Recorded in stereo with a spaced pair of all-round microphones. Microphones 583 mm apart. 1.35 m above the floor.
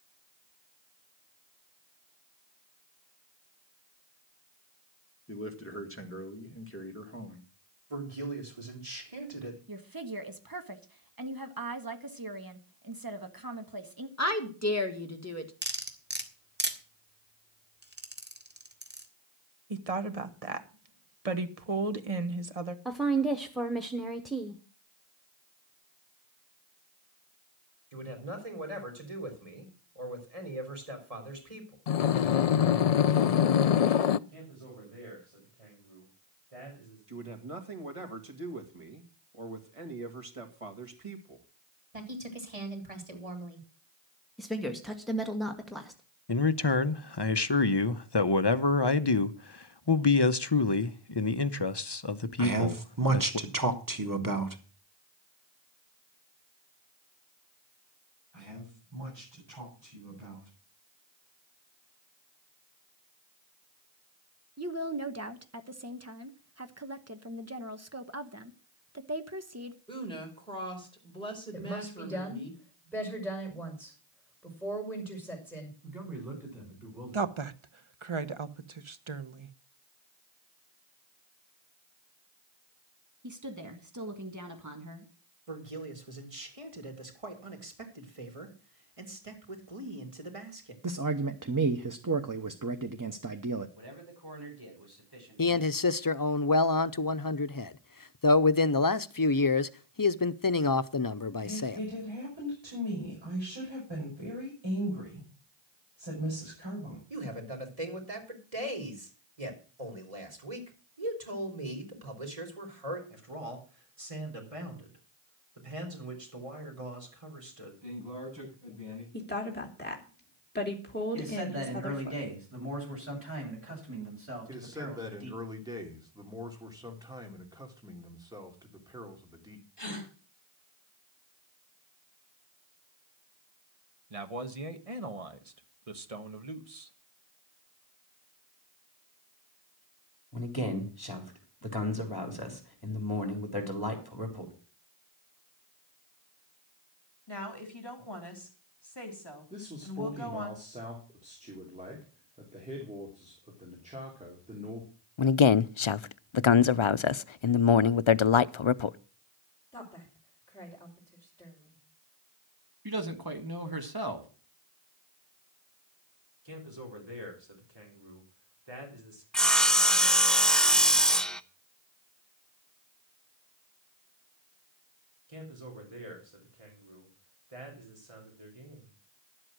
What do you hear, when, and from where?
5.3 s a man speaking: 20° left (ahead or behind), 2 m
7.9 s a man speaking: 75° right (ahead or behind), 4 m
9.7 s a woman speaking: 35° right (ahead or behind), 1.5 m
14.2 s a woman speaking: 25° left (ahead or behind), 1.9 m
15.6 s cutlery clinking: 15° right (ahead or behind), 1.5 m
19.7 s a woman speaking: 80° right, 1.3 m
22.9 s a woman speaking: centre (ahead or behind), 1.0 m
27.9 s a man speaking: 85° right, 3.5 m
31.9 s breathing: 85° left, 0.6 m
34.3 s a man speaking: 65° right (ahead or behind), 5.5 m
37.1 s a man speaking: 65° right (ahead or behind), 2.5 m
41.9 s a woman speaking: 80° right, 3.5 m
44.4 s a woman speaking: centre (ahead or behind), 1.8 m
46.3 s a man speaking: 45° left (ahead or behind), 0.8 m
52.4 s a man speaking: 35° right (ahead or behind), 1.7 m
58.3 s a man speaking: 45° right (ahead or behind), 8 m
64.6 s a woman speaking: 25° right (ahead or behind), 1.1 m
69.9 s a woman speaking: 10° left (ahead or behind), 4.5 m
71.5 s a woman speaking: centre (ahead or behind), 6 m
75.8 s a man speaking: 5° right (ahead or behind), 6.5 m
77.1 s a woman speaking: 55° right (ahead or behind), 0.9 m
83.2 s a woman speaking: 30° right (ahead or behind), 1.8 m
85.5 s a man speaking: 65° right (ahead or behind), 2.5 m
90.8 s a man speaking: 35° right (ahead or behind), 0.9 m
93.8 s a man speaking: 40° right (ahead or behind), 5.5 m
95.4 s a man speaking: 35° left (ahead or behind), 0.6 m
101.4 s a woman speaking: 50° right (ahead or behind), 6 m
107.1 s a man speaking: 85° right, 3.5 m
113.1 s a man speaking: 65° right (ahead or behind), 3.5 m
117.8 s a man speaking: 45° right (ahead or behind), 9.5 m
119.1 s a woman speaking: 15° left (ahead or behind), 3 m
121.1 s a man speaking: 20° right (ahead or behind), 9 m
124.5 s a man speaking: 5° right (ahead or behind), 3 m
129.8 s a gasp: 45° left (ahead or behind), 4 m
134.1 s a man speaking: 75° right (ahead or behind), 1.5 m
140.3 s a man speaking: 40° left (ahead or behind), 4 m
147.3 s a woman speaking: 45° left (ahead or behind), 3.5 m
149.5 s a man speaking: 10° right (ahead or behind), 3 m
155.2 s a man speaking: 55° left (ahead or behind), 0.5 m
159.7 s a woman speaking: 5° left (ahead or behind), 5.5 m
162.8 s a man speaking: 40° right (ahead or behind), 1.8 m
166.4 s a man speaking: 45° right (ahead or behind), 4.5 m
169.3 s sawing: centre (ahead or behind), 0.5 m
175.3 s a man speaking: 65° right (ahead or behind), 4 m